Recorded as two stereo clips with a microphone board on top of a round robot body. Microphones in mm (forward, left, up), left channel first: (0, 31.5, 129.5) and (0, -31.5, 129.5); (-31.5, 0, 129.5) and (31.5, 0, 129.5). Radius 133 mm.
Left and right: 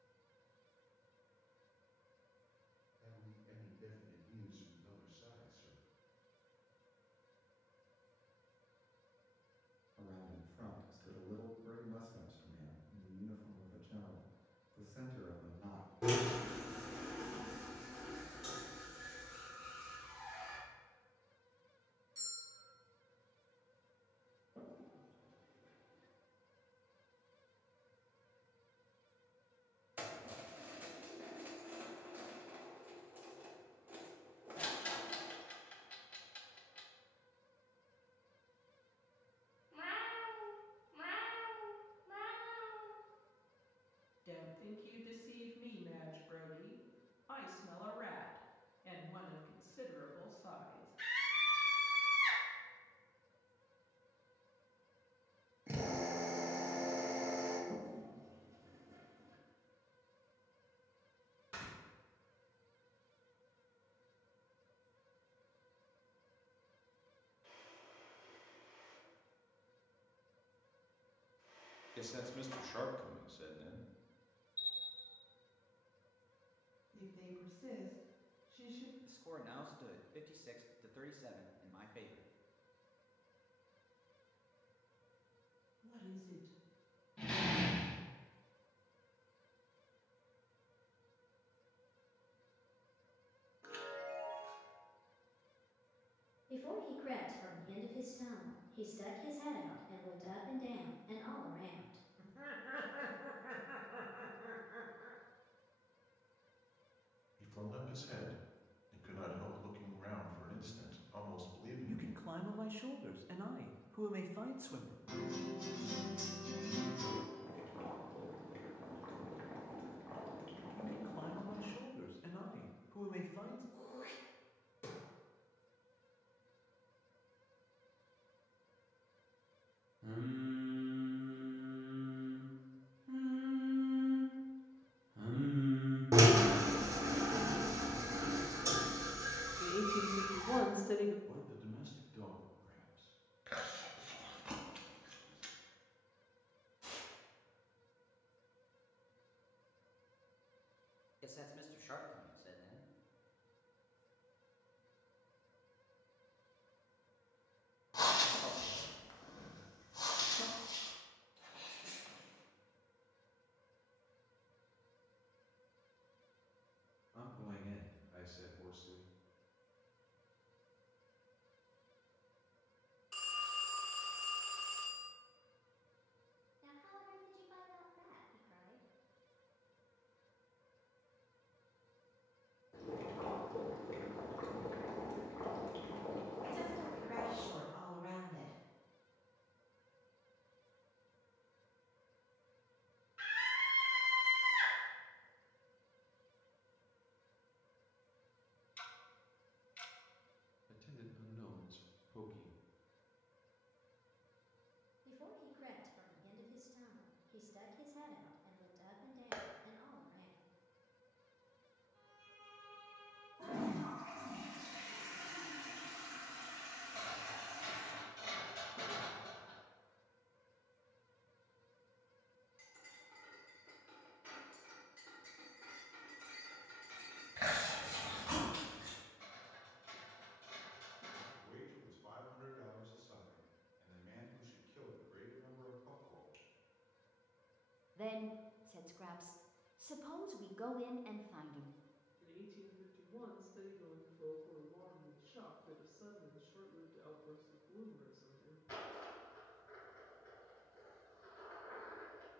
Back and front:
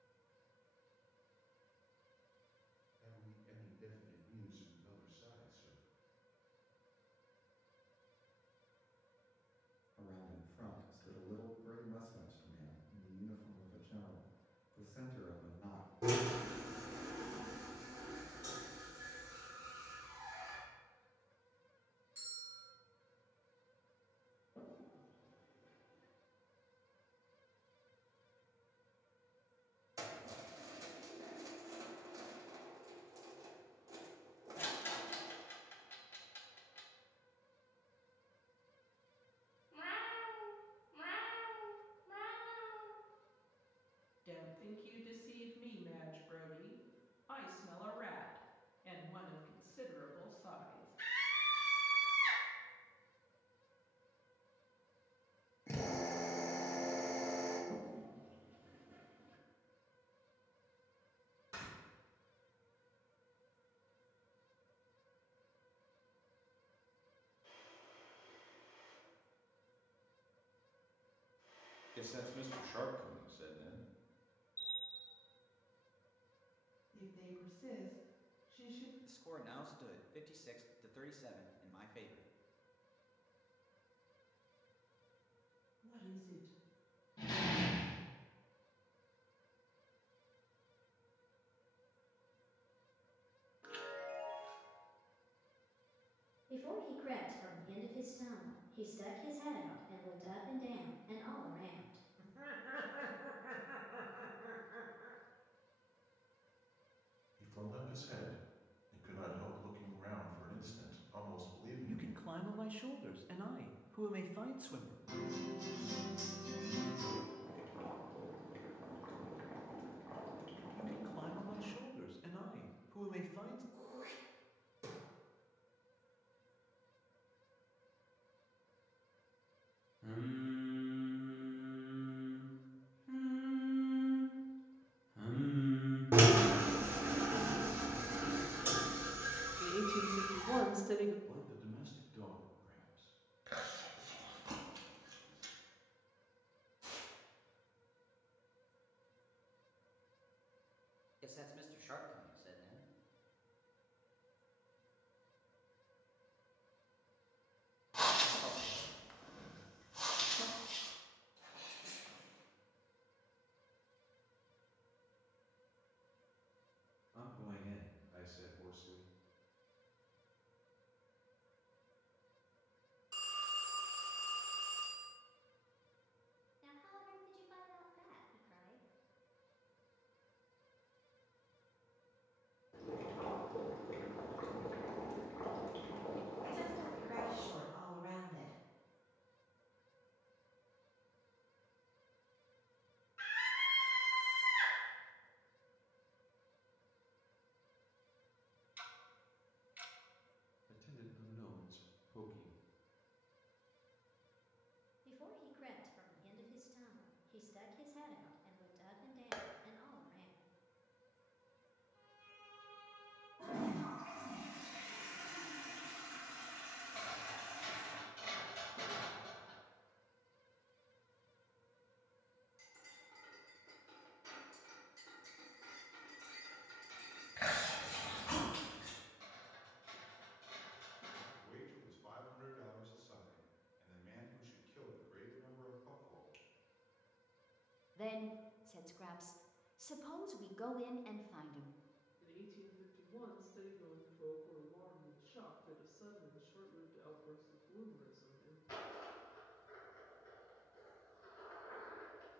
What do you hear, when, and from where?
3.0 s a man speaking: 100° right, 1.3 m; by 5.8 s 20° left, 1.4 m
10.0 s a man speaking: 155° right, 1.6 m
16.0 s a drill: 10° right, 1.1 m
22.1 s a bell: 55° right, 1.6 m
24.6 s a toilet flushing: 145° right, 0.7 m
30.0 s keys jangling: 25° right, 0.5 m
34.6 s a rattle: 145° left, 0.7 m
39.7 s a cat meowing: 170° right, 0.9 m
44.2 s a woman speaking: 125° left, 1.1 m
51.0 s a scream: 170° left, 1.2 m
55.7 s a drill: 140° right, 0.8 m
57.7 s a toilet flushing: 60° right, 0.5 m
61.5 s snoring: 35° right, 1.9 m
67.4 s a drawer: 170° right, 0.6 m
72.0 s a man speaking: 5° right, 0.7 m
74.6 s a bell: 150° right, 0.7 m
76.9 s a woman speaking: 140° right, 1.9 m
79.0 s a man speaking: 110° right, 0.7 m
85.8 s a woman speaking: 45° right, 1.7 m
87.2 s a door slam: 170° left, 0.7 m
93.6 s a chime: 55° right, 0.8 m
96.5 s a woman speaking: 20° left, 1.2 m
102.2 s laughter: 35° right, 0.7 m
107.4 s a man speaking: 5° left, 1.3 m
111.9 s a man speaking: 55° right, 0.6 m
115.1 s a guitar: 20° right, 1.6 m
117.3 s boiling: 35° right, 1.0 m
120.8 s a man speaking: 95° left, 0.8 m
123.7 s throat clearing: 35° left, 0.7 m
130.0 s singing: 90° right, 0.5 m
136.1 s a drill: 55° right, 0.5 m
139.6 s a woman speaking: 65° left, 0.6 m
141.2 s a man speaking: 45° right, 1.6 m
143.5 s chewing: 15° right, 0.5 m
146.8 s tearing paper: 10° right, 1.9 m
151.2 s a man speaking: 50° left, 0.7 m
157.9 s breathing: 100° left, 0.6 m
161.4 s a sneeze: 15° right, 2.0 m
167.1 s a man speaking: 10° right, 2.0 m
173.1 s a phone ringing: 5° left, 0.7 m
176.6 s a woman speaking: 90° right, 0.6 m
182.7 s boiling: 135° left, 0.6 m
186.4 s a woman speaking: 5° right, 1.4 m
193.2 s a scream: 145° right, 1.6 m
198.8 s ticking: 40° left, 0.5 m
200.7 s a man speaking: 150° left, 0.7 m
205.1 s a woman speaking: 80° right, 0.8 m
209.3 s tapping: 80° right, 0.6 m
211.9 s a violin: 40° right, 1.5 m
213.4 s a toilet flushing: 60° right, 1.3 m
216.9 s footsteps: 120° right, 1.3 m; by 219.6 s 15° right, 1.7 m
222.6 s cutlery clinking: 25° right, 1.3 m
227.4 s chewing: 130° right, 1.6 m
229.2 s footsteps: 25° right, 1.9 m; by 231.3 s 60° right, 1.4 m
231.4 s a man speaking: 85° right, 1.4 m
236.3 s a finger snap: 85° right, 1.5 m
238.0 s a woman speaking: 115° right, 0.6 m
242.2 s a woman speaking: 140° right, 1.3 m
248.7 s a dropped coin: 150° left, 1.2 m